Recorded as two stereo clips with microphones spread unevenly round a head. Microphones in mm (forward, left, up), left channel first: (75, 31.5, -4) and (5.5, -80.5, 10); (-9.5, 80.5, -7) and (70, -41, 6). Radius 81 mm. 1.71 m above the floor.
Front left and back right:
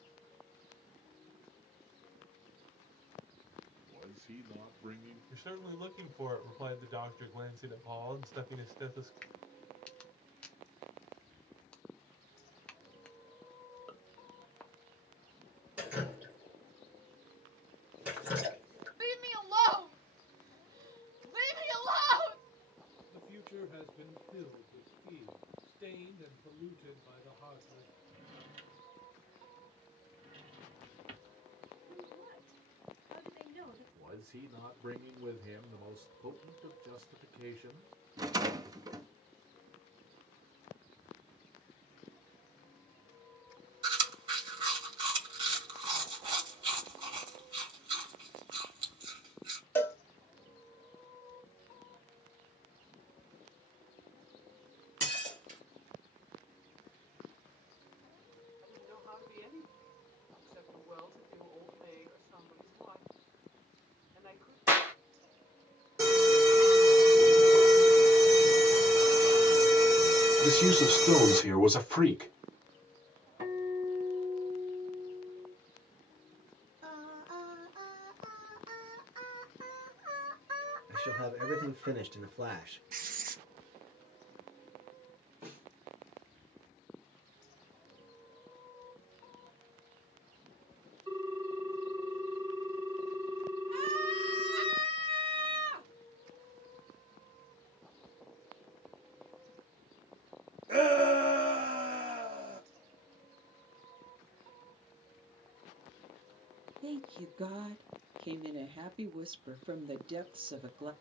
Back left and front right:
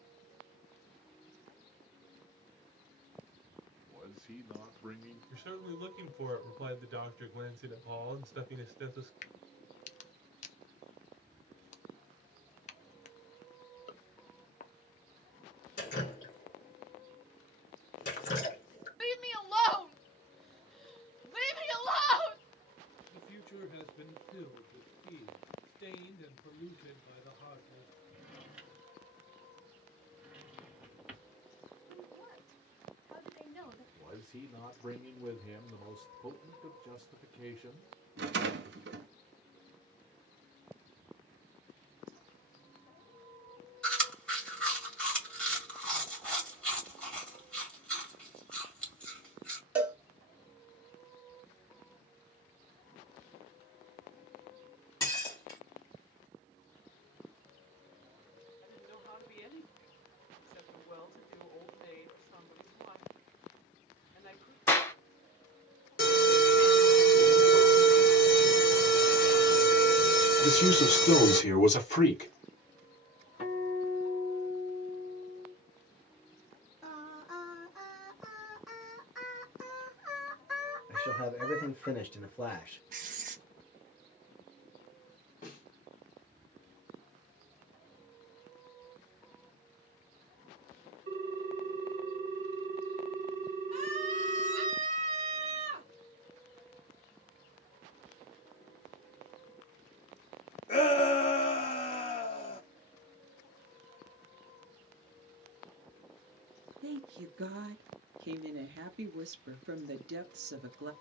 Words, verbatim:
Was he not bringing? You're certainly looking for it, replied the doctor, glancing at Paul and stuffing his stethoscope. Leave me alone! Leave me alone! The future has been filled with fear, stained and polluted by the heartless. Was he not bringing with him the most potent of justifications? I didn't know how to be anything except a well-to-do old maid or somebody's wife. And I couldn't. This use of stones here was a freak. I shall have everything finished in a flash. Thank you, God, came in a happy whisper from the depths of a glut.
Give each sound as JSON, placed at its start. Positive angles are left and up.
{"t": 3.9, "sound": "a man speaking", "azimuth_deg": -140, "distance_m": 0.7}
{"t": 5.3, "sound": "a man speaking", "azimuth_deg": -60, "distance_m": 1.3}
{"t": 9.2, "sound": "a crack", "azimuth_deg": 145, "distance_m": 0.5}
{"t": 15.8, "sound": "dripping", "azimuth_deg": 160, "distance_m": 1.6}
{"t": 19.0, "sound": "a shout", "azimuth_deg": -140, "distance_m": 0.6}
{"t": 23.1, "sound": "a man speaking", "azimuth_deg": 155, "distance_m": 1.5}
{"t": 28.1, "sound": "a drawer", "azimuth_deg": -130, "distance_m": 1.2}
{"t": 31.9, "sound": "a woman speaking", "azimuth_deg": -145, "distance_m": 1.5}
{"t": 34.0, "sound": "a man speaking", "azimuth_deg": -145, "distance_m": 1.1}
{"t": 38.2, "sound": "a rattle", "azimuth_deg": -60, "distance_m": 0.7}
{"t": 43.8, "sound": "chewing", "azimuth_deg": -150, "distance_m": 1.9}
{"t": 49.8, "sound": "a cowbell", "azimuth_deg": -10, "distance_m": 1.3}
{"t": 55.0, "sound": "dishes clattering", "azimuth_deg": -165, "distance_m": 2.0}
{"t": 58.6, "sound": "a woman speaking", "azimuth_deg": 165, "distance_m": 2.0}
{"t": 64.7, "sound": "a clap", "azimuth_deg": -165, "distance_m": 0.7}
{"t": 66.0, "sound": "an alarm", "azimuth_deg": 160, "distance_m": 1.3}
{"t": 70.4, "sound": "a man speaking", "azimuth_deg": 175, "distance_m": 2.5}
{"t": 73.4, "sound": "a guitar", "azimuth_deg": 180, "distance_m": 2.5}
{"t": 76.8, "sound": "singing", "azimuth_deg": -140, "distance_m": 1.3}
{"t": 80.9, "sound": "a man speaking", "azimuth_deg": -155, "distance_m": 1.4}
{"t": 82.9, "sound": "writing", "azimuth_deg": -105, "distance_m": 0.6}
{"t": 85.4, "sound": "a snare drum", "azimuth_deg": 165, "distance_m": 1.9}
{"t": 91.1, "sound": "a ringtone", "azimuth_deg": -70, "distance_m": 1.5}
{"t": 93.7, "sound": "a scream", "azimuth_deg": -95, "distance_m": 0.6}
{"t": 100.7, "sound": "a shout", "azimuth_deg": 180, "distance_m": 1.3}
{"t": 106.8, "sound": "a woman speaking", "azimuth_deg": -70, "distance_m": 0.9}